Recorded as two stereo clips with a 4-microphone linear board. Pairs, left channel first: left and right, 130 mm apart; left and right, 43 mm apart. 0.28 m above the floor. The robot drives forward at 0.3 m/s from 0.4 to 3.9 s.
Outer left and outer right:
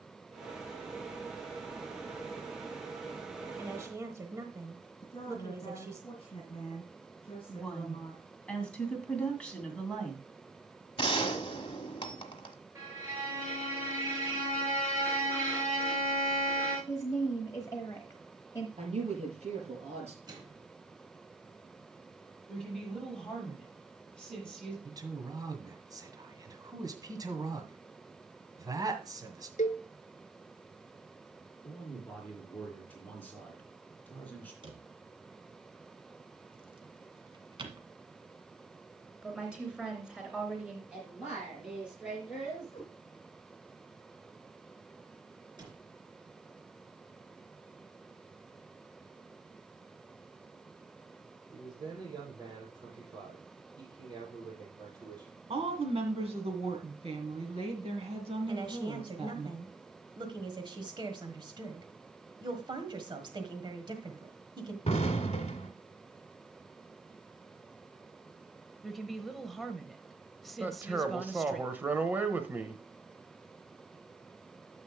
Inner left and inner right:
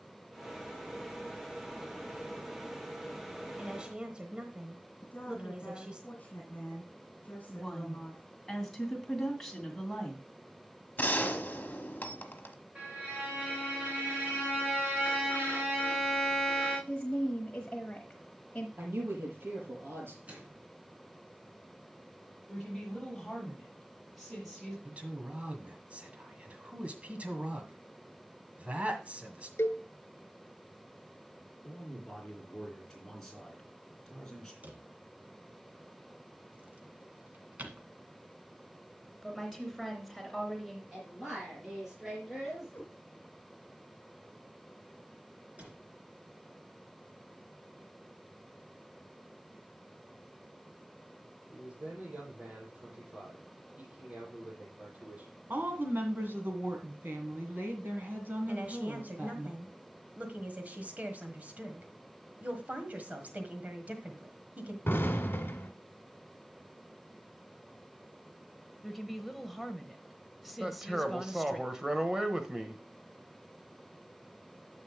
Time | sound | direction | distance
3.6 | a woman speaking | 25° right (ahead or behind) | 0.9 m
5.0 | a woman speaking | 35° left (ahead or behind) | 2.5 m
7.5 | a woman speaking | 10° left (ahead or behind) | 2.5 m
11.0 | a gunshot | 45° left (ahead or behind) | 1.1 m
12.8 | a violin | 25° right (ahead or behind) | 7.5 m
16.9 | a woman speaking | 25° left (ahead or behind) | 1.1 m
18.8 | a man speaking | 55° right (ahead or behind) | 5.5 m
20.3 | a microwave | 30° right (ahead or behind) | 3 m
22.5 | a woman speaking | 5° left (ahead or behind) | 6.5 m
24.9 | a man speaking | 30° right (ahead or behind) | 1.8 m
29.6 | a cowbell | 80° left | 0.7 m
31.6 | a man speaking | 10° left (ahead or behind) | 3.5 m
34.6 | a drawer | 45° right (ahead or behind) | 1.3 m
39.2 | a woman speaking | 5° right (ahead or behind) | 3 m
40.9 | a woman speaking | 10° right (ahead or behind) | 6 m
42.7 | a cat meowing | 40° left (ahead or behind) | 1.9 m
45.6 | a cupboard door | 35° right (ahead or behind) | 3.5 m
51.5 | a man speaking | 30° right (ahead or behind) | 7.5 m
55.5 | a woman speaking | 55° right (ahead or behind) | 2 m
58.5 | a woman speaking | 35° right (ahead or behind) | 1.6 m
64.8 | an explosion | 55° left (ahead or behind) | 1.2 m
68.8 | a woman speaking | centre (ahead or behind) | 0.9 m
70.6 | a man speaking | 15° right (ahead or behind) | 0.9 m